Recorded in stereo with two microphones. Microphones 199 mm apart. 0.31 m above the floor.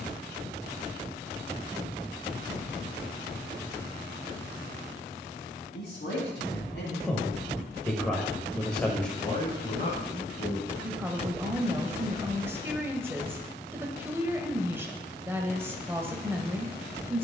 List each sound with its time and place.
5.7 s a man speaking: 65° left (ahead or behind), 2 m
7.1 s a man speaking: 5° left (ahead or behind), 1.2 m
9.2 s a man speaking: 25° left (ahead or behind), 1.5 m
10.8 s a woman speaking: 10° right (ahead or behind), 1.0 m